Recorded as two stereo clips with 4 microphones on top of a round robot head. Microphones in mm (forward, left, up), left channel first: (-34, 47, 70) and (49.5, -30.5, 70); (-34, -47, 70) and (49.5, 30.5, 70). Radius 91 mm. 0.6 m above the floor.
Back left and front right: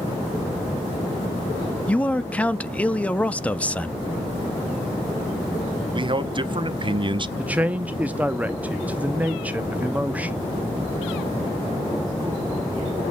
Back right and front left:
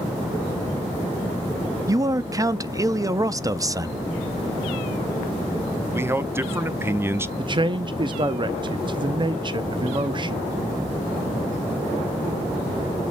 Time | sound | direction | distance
1.9 | a man speaking | 65° left | 0.6 m
5.9 | a man speaking | 20° right | 0.8 m
7.4 | a man speaking | 30° left | 0.7 m